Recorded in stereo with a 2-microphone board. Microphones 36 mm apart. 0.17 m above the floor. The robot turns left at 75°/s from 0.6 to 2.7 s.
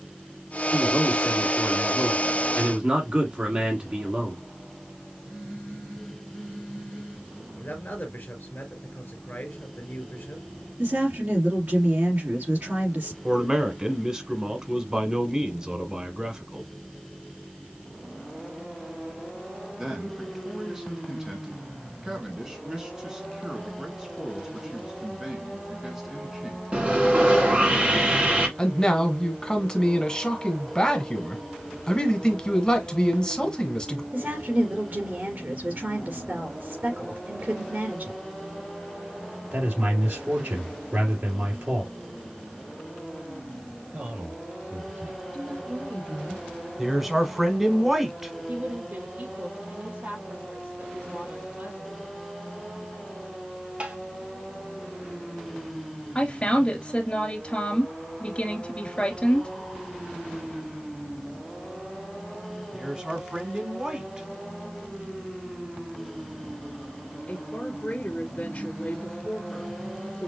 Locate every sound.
0.7 s a man speaking: 45° left, 1.9 m; by 4.4 s 100° right, 1.9 m
7.6 s a man speaking: 50° left (ahead or behind), 2.5 m
10.8 s a woman speaking: 65° right (ahead or behind), 3 m
13.2 s a man speaking: 25° right (ahead or behind), 1.2 m
19.8 s a man speaking: 15° right (ahead or behind), 1.5 m
26.7 s sawing: 35° right (ahead or behind), 1.7 m
28.6 s a man speaking: 20° left (ahead or behind), 1.3 m
34.1 s a woman speaking: 60° right (ahead or behind), 3 m
39.5 s a man speaking: 65° right (ahead or behind), 3.5 m
43.9 s a man speaking: 60° right (ahead or behind), 3 m
45.3 s a woman speaking: 15° right (ahead or behind), 2 m
46.8 s a man speaking: 10° right (ahead or behind), 1.0 m
48.5 s a woman speaking: 70° right (ahead or behind), 3 m
53.8 s tapping: 35° right (ahead or behind), 1.2 m
56.1 s a woman speaking: 25° left (ahead or behind), 2.5 m
62.7 s a man speaking: 25° right (ahead or behind), 1.2 m
67.3 s a woman speaking: 30° left (ahead or behind), 2.5 m